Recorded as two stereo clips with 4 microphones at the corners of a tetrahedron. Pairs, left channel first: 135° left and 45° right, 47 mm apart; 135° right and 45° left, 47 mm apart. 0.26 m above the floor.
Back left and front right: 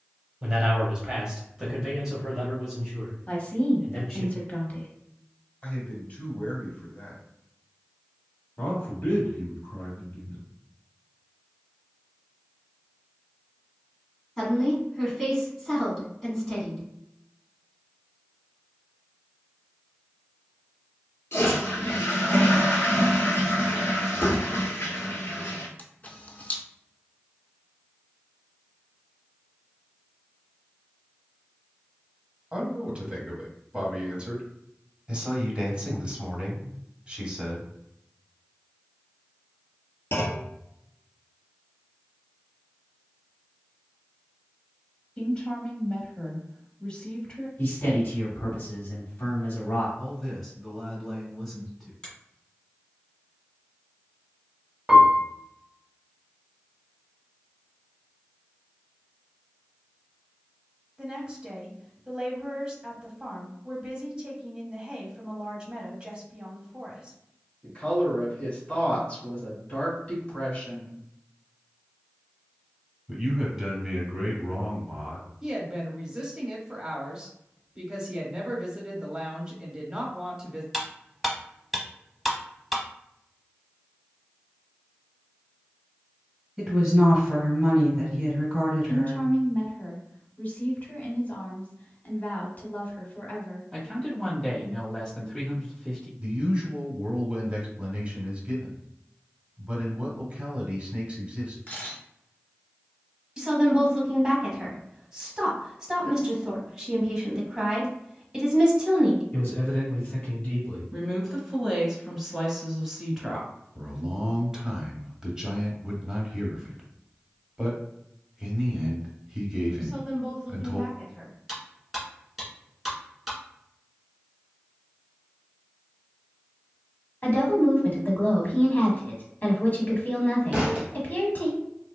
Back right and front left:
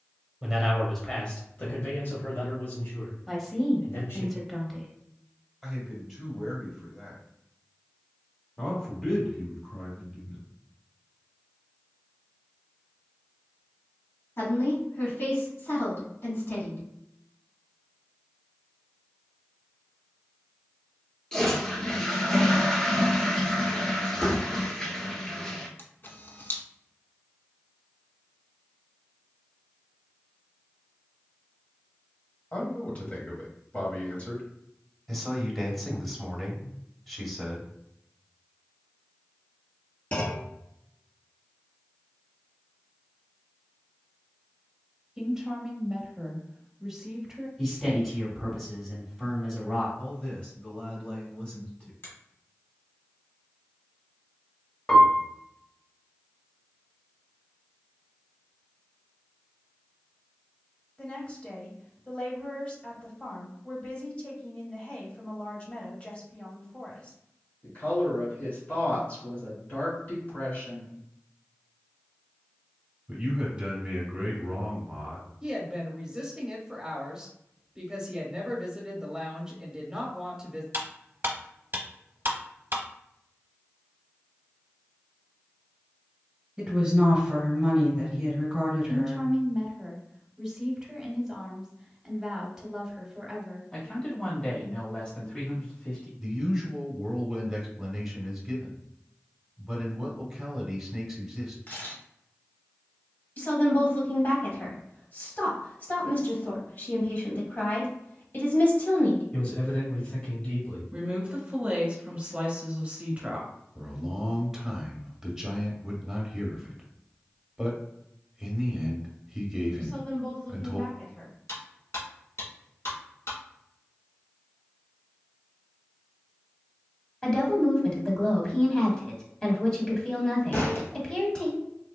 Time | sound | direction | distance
0.4 | a man speaking | straight ahead | 0.9 m
3.3 | a woman speaking | 140° left | 1.0 m
5.6 | a man speaking | 135° left | 1.5 m
8.6 | a man speaking | 160° left | 1.2 m
14.4 | a woman speaking | 140° right | 1.8 m
21.3 | a toilet flushing | 150° left | 0.8 m
25.8 | a camera shutter | 170° right | 0.6 m
32.5 | a man speaking | 95° right | 1.1 m
35.1 | a man speaking | 45° right | 1.0 m
40.1 | a clunk | 170° left | 0.7 m
45.2 | a woman speaking | 110° left | 1.0 m
47.6 | a man speaking | 140° left | 1.2 m
50.0 | a man speaking | 145° right | 1.5 m
52.0 | a finger snap | 155° right | 1.7 m
54.9 | a piano | 95° right | 0.8 m
61.0 | a woman speaking | 100° right | 1.2 m
67.6 | a woman speaking | 160° right | 2.0 m
73.1 | a man speaking | 25° left | 1.3 m
75.4 | a woman speaking | 5° left | 0.9 m
80.7 | cutlery clinking | 45° left | 0.7 m
86.6 | a woman speaking | 15° left | 1.6 m
88.9 | a woman speaking | 125° left | 1.2 m
93.7 | a man speaking | 175° right | 1.4 m
96.2 | a man speaking | 30° right | 1.1 m
101.7 | a camera shutter | 170° right | 1.7 m
103.4 | a woman speaking | 110° right | 1.4 m
109.3 | a man speaking | straight behind | 1.7 m
110.9 | a woman speaking | 35° left | 1.2 m
113.8 | a man speaking | 5° right | 0.9 m
119.8 | a woman speaking | 125° right | 1.1 m
121.5 | cutlery clinking | 130° right | 1.4 m
127.2 | a woman speaking | 160° left | 1.3 m
130.5 | a thud | 100° right | 1.3 m